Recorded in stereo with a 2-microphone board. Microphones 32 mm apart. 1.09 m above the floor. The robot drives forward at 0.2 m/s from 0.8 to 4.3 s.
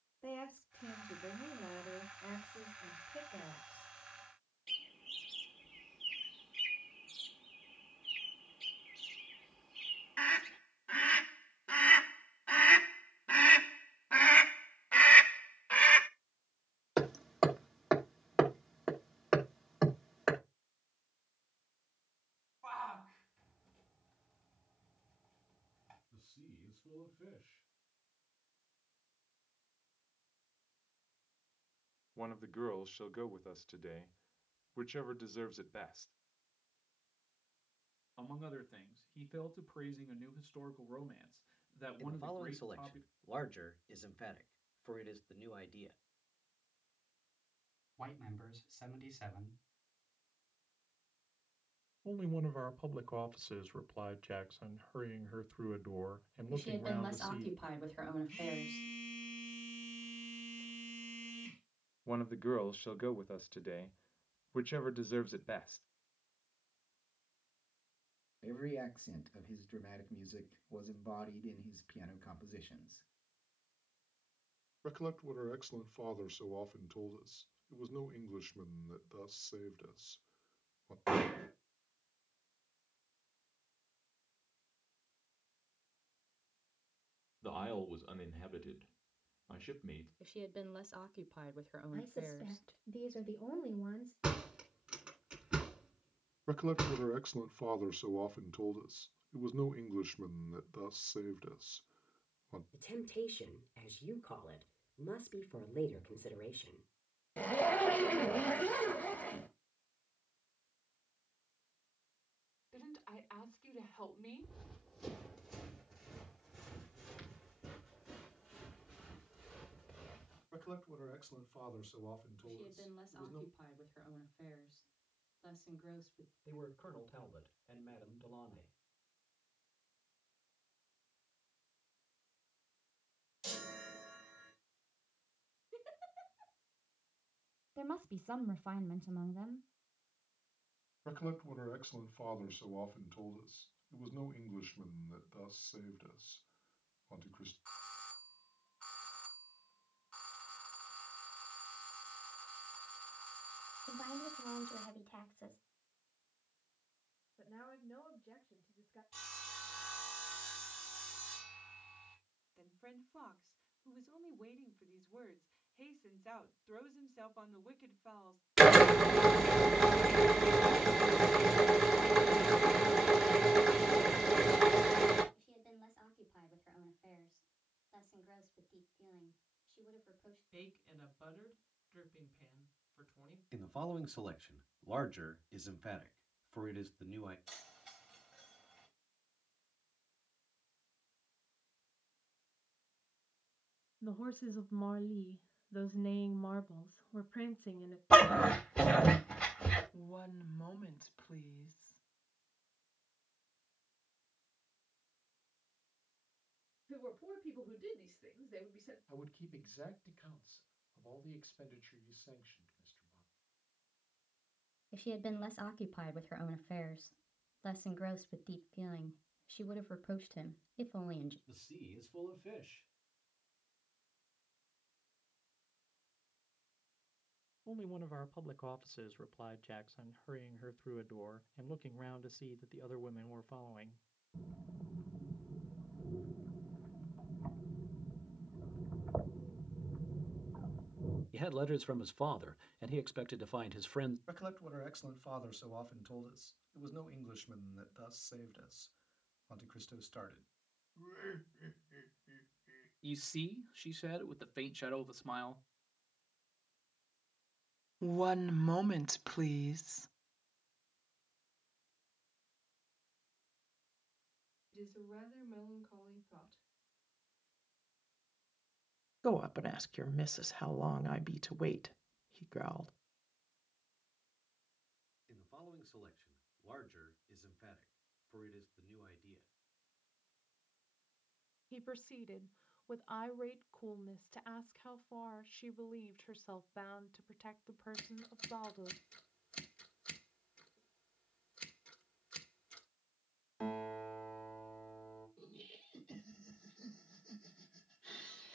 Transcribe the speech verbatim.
They asked him to bring a ladder, axes, and pickaxe. The sea is full of fish. One of the girls shall go with us today, whichever deserves it best. Among other things, he fell to praising a new historical romance that In one the of the following great selection, popu- larger is emphatic, for it is the new idea. White members, seventy-seven. Only one of our public offices, replied Jackson, hurrying her through a door and if looking she had been round less to see... occupied with her own affairs. One of the girls shall go with us today, whichever deserves it best. Every accent of his dramatic music was embodied in his piano compositions. Recollect what our excellent father so often told us. It was no Englishman that thus saved us. What? The isle was uninhabited. My shipmate... If she had been less occupied with her own I affairs. I suspect these are the only ones... Recollect what our excellent father so often told us. It was no Englishman that thus saved us. What? The temptation, as you call it, must be for later consideration. Didn't I ask you to help me? Recollect what our excellent father so often told us. She had been less occupied no... with her own affairs, less engrossed with... They were Colonel Talbot and Madame Delaunay. There must be some refinement among them. Recollect what our excellent father so often told us. It was no Englishman that thus saved us. Monte Cristo. Combined with loans or heavy taxes. But now I've no objection to discuss. Then friend Fox, who was only waiting for these words, hastens out, throws himself on the wicked fowls. If she had been less occupied with her own affairs, less engrossed with deep feeling, she would have reproached... Bake in a buttered dripping pan for twenty... In the following selection, larger is emphatic, for it is the new idea. The horses of Marly, those neighing marbles, were prancing in a... One moment, please. If it were poor people who did these things, they would be sent... I would keep exact accounts of all the expenditure you sanctioned, Mister Bond. If she had been less occupied with her own affairs, less engrossed with deep feeling, she would have reproached him, if only in... The sea is full of fish. Only one of our public offices, replied Jackson, hurrying her through a door and looking round to see that the other women were following. He had letters from his father, and he expected to find his friends. Recollect what our excellent father so often told us. It was no Englishman that thus saved us. Monte Cristo started. You see, she said, with the faint shadow of a smile. One moment, please. It is a rather melancholy thought. Go up and ask your missus how long I be to wait, he growled. In the following selection, larger is emphatic, for it is the new idea. He proceeded, with irate coolness, to ask how far she believed herself bound to protect the person of Baldos.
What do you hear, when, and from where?
0.2 s a woman speaking: 60° left (ahead or behind), 2.5 m; by 3.9 s 50° left (ahead or behind), 3 m
4.7 s a bird: 5° left (ahead or behind), 0.8 m
10.2 s a scream: 45° left (ahead or behind), 1.2 m
17.0 s hammering: 5° left (ahead or behind), 1.1 m
22.6 s a shout: 5° right (ahead or behind), 7 m
26.1 s a man speaking: 15° right (ahead or behind), 6 m
32.2 s a man speaking: 20° left (ahead or behind), 0.9 m
38.2 s a man speaking: 15° left (ahead or behind), 1.1 m
42.0 s a man speaking: 25° left (ahead or behind), 1.2 m
48.0 s a man speaking: 10° left (ahead or behind), 7 m
52.0 s a man speaking: 35° right (ahead or behind), 1.0 m
56.5 s a woman speaking: centre (ahead or behind), 6.5 m
58.3 s a phone buzzing: 15° left (ahead or behind), 4.5 m
62.1 s a man speaking: 55° left (ahead or behind), 0.9 m
68.4 s a man speaking: 50° left (ahead or behind), 1.5 m
74.8 s a man speaking: 10° right (ahead or behind), 1.4 m
81.1 s hammering: centre (ahead or behind), 4.5 m
87.4 s a man speaking: 20° left (ahead or behind), 1.3 m
90.2 s a woman speaking: 35° right (ahead or behind), 0.7 m
91.9 s a woman speaking: 35° left (ahead or behind), 1.3 m
94.2 s a door slam: 30° right (ahead or behind), 2.0 m
96.5 s a man speaking: 40° right (ahead or behind), 0.6 m
102.7 s a woman speaking: 70° left (ahead or behind), 3 m
107.4 s a zipper: 60° left (ahead or behind), 1.4 m
112.7 s a woman speaking: 30° left (ahead or behind), 4 m
114.4 s running footsteps: centre (ahead or behind), 2.5 m; by 120.4 s 5° left (ahead or behind), 7 m
120.5 s a man speaking: 5° left (ahead or behind), 7 m
122.4 s a woman speaking: 5° left (ahead or behind), 6.5 m
126.5 s a man speaking: 50° left (ahead or behind), 3.5 m
133.4 s a chime: 5° right (ahead or behind), 5 m
135.7 s a giggle: centre (ahead or behind), 3 m
137.8 s a woman speaking: 75° right (ahead or behind), 0.7 m
141.1 s a man speaking: 55° left (ahead or behind), 2.5 m
147.7 s a doorbell: 30° left (ahead or behind), 2.5 m
153.9 s a woman speaking: 50° left (ahead or behind), 2 m
157.4 s a woman speaking: 35° left (ahead or behind), 1.6 m
159.1 s sawing: 10° left (ahead or behind), 8 m
162.6 s a woman speaking: 5° left (ahead or behind), 2.5 m
168.6 s a drill: 5° right (ahead or behind), 2 m
175.3 s a woman speaking: 5° left (ahead or behind), 6.5 m
180.5 s a woman speaking: 15° right (ahead or behind), 5.5 m
183.5 s a man speaking: 20° right (ahead or behind), 2.0 m
187.5 s keys jangling: 10° right (ahead or behind), 5 m
194.0 s a woman speaking: 65° left (ahead or behind), 1.2 m
198.1 s a dog barking: 20° left (ahead or behind), 2.5 m
199.9 s a woman speaking: 50° left (ahead or behind), 1.7 m
206.9 s a woman speaking: 15° right (ahead or behind), 7.5 m
209.1 s a man speaking: 55° left (ahead or behind), 3 m
214.9 s a woman speaking: 45° left (ahead or behind), 0.9 m
221.5 s a man speaking: 15° right (ahead or behind), 7.5 m
227.7 s a man speaking: 35° left (ahead or behind), 0.6 m
234.3 s breathing: 15° right (ahead or behind), 1.5 m
241.3 s a man speaking: 35° right (ahead or behind), 0.5 m
244.3 s a man speaking: 20° right (ahead or behind), 2 m
251.0 s laughter: 50° left (ahead or behind), 1.4 m
253.0 s a man speaking: 5° right (ahead or behind), 0.9 m
258.0 s a woman speaking: centre (ahead or behind), 0.5 m
264.7 s a woman speaking: 5° left (ahead or behind), 7.5 m
269.2 s a woman speaking: 15° left (ahead or behind), 0.6 m
275.3 s a man speaking: 5° left (ahead or behind), 2.5 m
281.7 s a woman speaking: 40° left (ahead or behind), 0.6 m
287.9 s scissors: 30° left (ahead or behind), 1.5 m
293.6 s a guitar: 25° left (ahead or behind), 3.5 m
295.4 s laughter: 20° left (ahead or behind), 3 m